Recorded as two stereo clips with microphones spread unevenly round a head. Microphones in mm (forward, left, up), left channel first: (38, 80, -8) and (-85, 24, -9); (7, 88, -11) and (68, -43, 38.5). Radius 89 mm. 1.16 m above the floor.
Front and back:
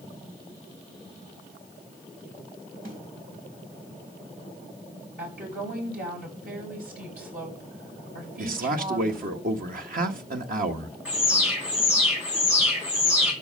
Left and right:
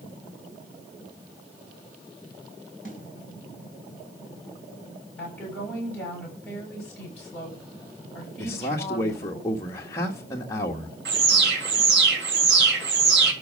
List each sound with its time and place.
2.9 s a snare drum: 110° right, 4 m
5.2 s a woman speaking: 165° right, 8 m
8.4 s a man speaking: 170° right, 1.6 m
11.1 s an alarm: 75° right, 2.5 m